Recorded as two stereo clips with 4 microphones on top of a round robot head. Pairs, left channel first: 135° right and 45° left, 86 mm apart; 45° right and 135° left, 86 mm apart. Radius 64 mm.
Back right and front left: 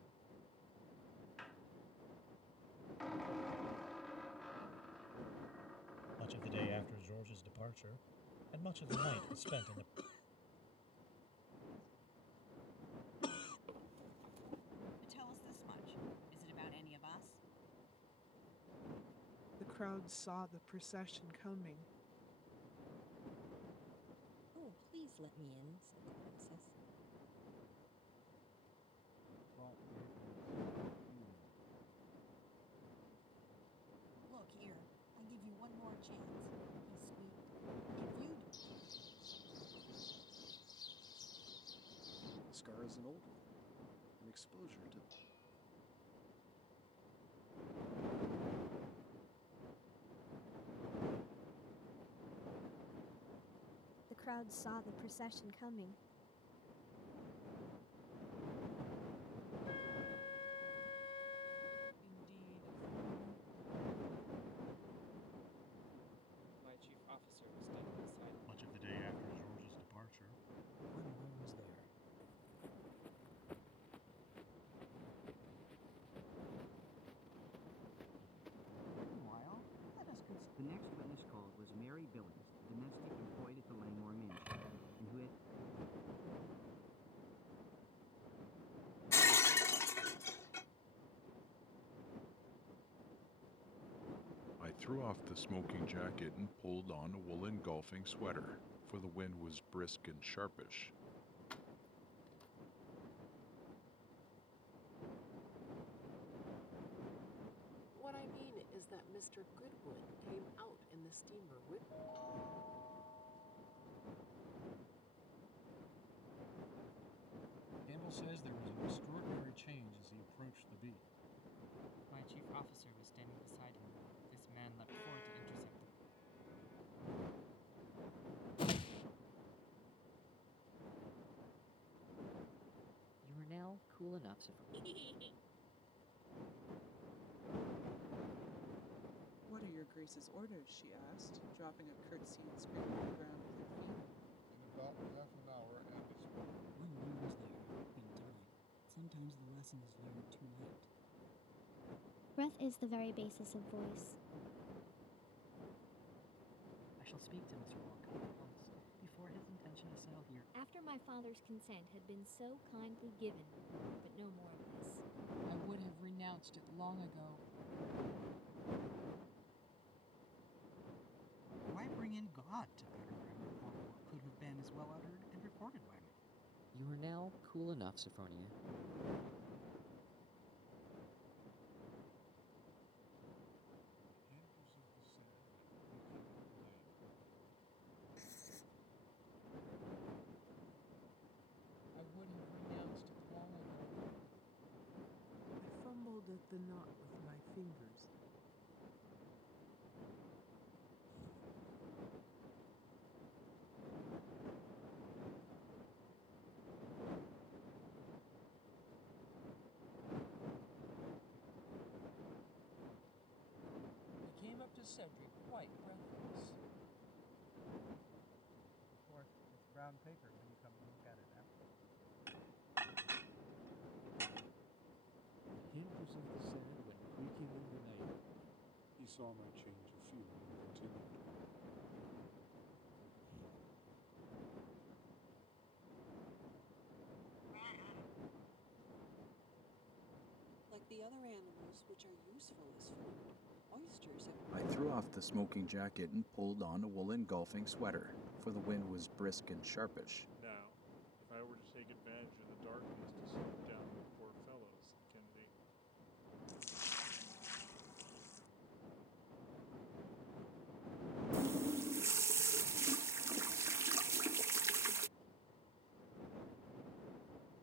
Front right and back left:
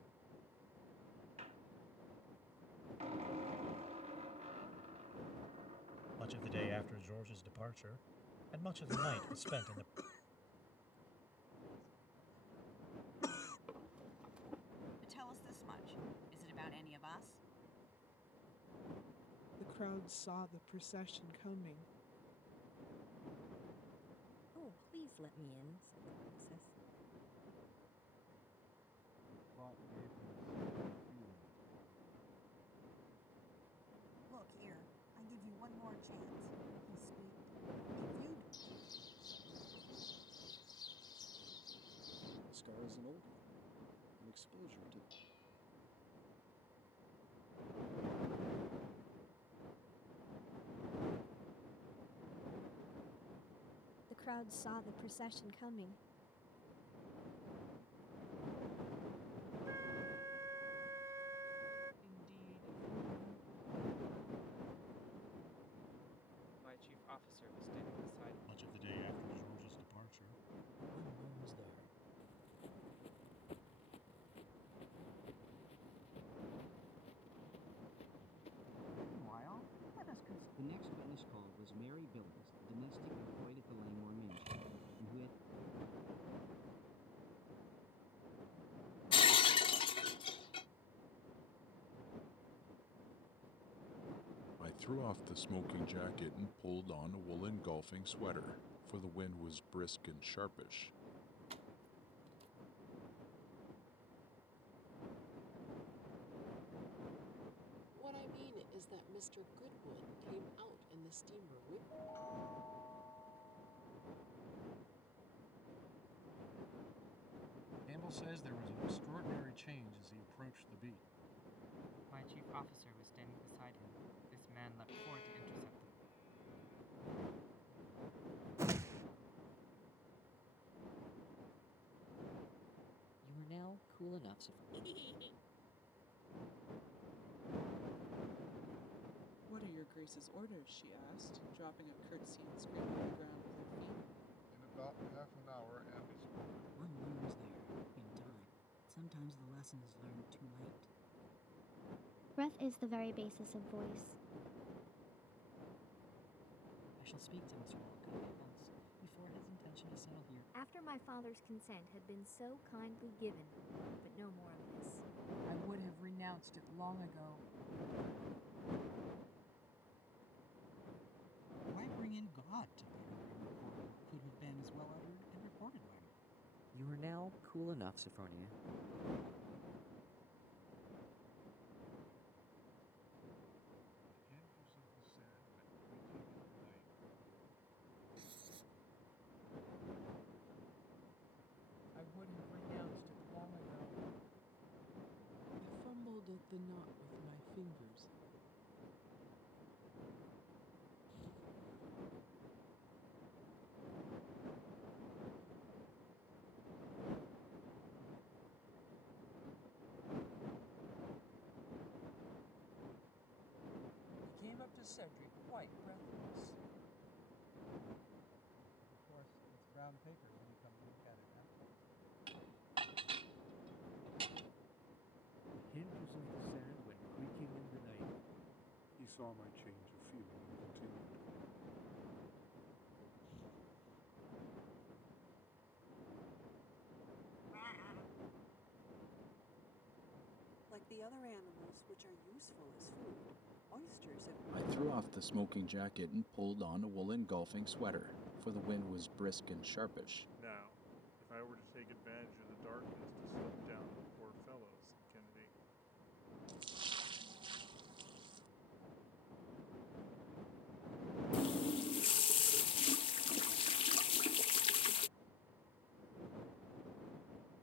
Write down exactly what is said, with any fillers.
Much of the day after George's departure, and much of the night was spent in the... Tell us this much. Is it about any of us? The crowd saw the procession coming. Oh, please let me in, said the princess. Look here, I give you one more chance, he squeaked. If you... Scar is an old one. An exposure to... The crowd saw the procession coming. Indeed. My chief officer was standing beside me. Much of the day after George's departure. When was there? Meanwhile, let us consider. The next witness called was Mary Billings, a domestic employed at the Langmore Mansion, and who had... I threw off the smoking jacket and pulled on a woolen golfing sweater, for the wind was brisk and sharpish. What I mean is that Mister Goodwin came out in the steamer with me. Campbell says there was an extraordinary change as he approached the beat. My chief officer was standing beside him. This man leapt forward to intercept him. You are now cool enough, so What are your grace's orders? She asked, dropping a curtsy and scraping the ground with her feet. In about half an hour, Amber spoke. One learns them in time. Sometimes the lesson is learned too late. Breath is the very basis of voice. I shall speak to Mister Walker at once, before his intention to settle here. After my father's consent had been so kindly given, but no more of this. I would have renounced it long ago. Why bring in God to utter and report what could have been as well uttered and reported by me? You are now cool enough, Sophronia. At the knot with my fingers. He came up to Cedric quite breathless. Of course, it's brown paper when you come to look at it now. Him was in the sand when creaking in the night. He saw my change of feeling and continued. Like the other animals which are useful as food, oysters have... I threw off the smoking jacket and pulled on a woolen golfing sweater, for the wind was brisk and sharpish. Now, if I were to take advantage of the darkness to slow down the poor fellows, Kennedy.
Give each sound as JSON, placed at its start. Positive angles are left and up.
{"t": 1.4, "sound": "a squeak", "azimuth_deg": 135}
{"t": 6.2, "sound": "a man speaking", "azimuth_deg": -135}
{"t": 8.9, "sound": "a cough", "azimuth_deg": -100}
{"t": 13.7, "sound": "breathing", "azimuth_deg": 60}
{"t": 15.0, "sound": "a woman speaking", "azimuth_deg": -135}
{"t": 19.6, "sound": "a woman speaking", "azimuth_deg": -50}
{"t": 24.6, "sound": "a woman speaking", "azimuth_deg": 25}
{"t": 29.4, "sound": "a man speaking", "azimuth_deg": -140}
{"t": 34.3, "sound": "a woman speaking", "azimuth_deg": 75}
{"t": 38.5, "sound": "a bird", "azimuth_deg": -90}
{"t": 42.5, "sound": "a man speaking", "azimuth_deg": 135}
{"t": 45.1, "sound": "dishes clattering", "azimuth_deg": -80}
{"t": 54.1, "sound": "a woman speaking", "azimuth_deg": -85}
{"t": 59.6, "sound": "a flute", "azimuth_deg": -165}
{"t": 62.0, "sound": "a woman speaking", "azimuth_deg": -145}
{"t": 66.6, "sound": "a man speaking", "azimuth_deg": 35}
{"t": 68.5, "sound": "a man speaking", "azimuth_deg": -60}
{"t": 70.9, "sound": "a man speaking", "azimuth_deg": 175}
{"t": 72.2, "sound": "running footsteps", "azimuth_deg": -65}
{"t": 79.0, "sound": "a man speaking", "azimuth_deg": -115}
{"t": 80.6, "sound": "a man speaking", "azimuth_deg": 115}
{"t": 84.3, "sound": "a thud", "azimuth_deg": 120}
{"t": 89.1, "sound": "breaking glass", "azimuth_deg": -70}
{"t": 94.6, "sound": "a man speaking", "azimuth_deg": -60}
{"t": 101.5, "sound": "keys jangling", "azimuth_deg": 145}
{"t": 108.0, "sound": "a woman speaking", "azimuth_deg": 155}
{"t": 111.9, "sound": "a chime", "azimuth_deg": -110}
{"t": 117.9, "sound": "a man speaking", "azimuth_deg": -140}
{"t": 122.1, "sound": "a man speaking", "azimuth_deg": -150}
{"t": 124.9, "sound": "a violin", "azimuth_deg": -65}
{"t": 128.6, "sound": "a whoosh", "azimuth_deg": -165}
{"t": 133.2, "sound": "a man speaking", "azimuth_deg": -30}
{"t": 134.7, "sound": "a giggle", "azimuth_deg": 5}
{"t": 139.5, "sound": "a woman speaking", "azimuth_deg": -85}
{"t": 144.5, "sound": "a man speaking", "azimuth_deg": 35}
{"t": 146.8, "sound": "a man speaking", "azimuth_deg": 50}
{"t": 152.4, "sound": "a woman speaking", "azimuth_deg": -145}
{"t": 157.0, "sound": "a man speaking", "azimuth_deg": -60}
{"t": 160.5, "sound": "a woman speaking", "azimuth_deg": 20}
{"t": 165.5, "sound": "a woman speaking", "azimuth_deg": 75}
{"t": 171.7, "sound": "a man speaking", "azimuth_deg": -45}
{"t": 176.7, "sound": "a man speaking", "azimuth_deg": 80}
{"t": 184.1, "sound": "a man speaking", "azimuth_deg": 60}
{"t": 188.2, "sound": "writing", "azimuth_deg": 165}
{"t": 191.9, "sound": "a woman speaking", "azimuth_deg": -115}
{"t": 195.6, "sound": "a woman speaking", "azimuth_deg": 105}
{"t": 201.1, "sound": "a thud", "azimuth_deg": -70}
{"t": 214.3, "sound": "a woman speaking", "azimuth_deg": -100}
{"t": 218.9, "sound": "a man speaking", "azimuth_deg": -65}
{"t": 222.3, "sound": "dishes clattering", "azimuth_deg": 110}
{"t": 225.6, "sound": "a man speaking", "azimuth_deg": 25}
{"t": 229.0, "sound": "a man speaking", "azimuth_deg": 25}
{"t": 233.2, "sound": "a thud", "azimuth_deg": -25}
{"t": 237.5, "sound": "a cat meowing", "azimuth_deg": -110}
{"t": 240.7, "sound": "a woman speaking", "azimuth_deg": 20}
{"t": 244.5, "sound": "a man speaking", "azimuth_deg": 100}
{"t": 250.4, "sound": "a man speaking", "azimuth_deg": 75}
{"t": 256.5, "sound": "a splash", "azimuth_deg": 165}
{"t": 261.3, "sound": "a running tap", "azimuth_deg": -15}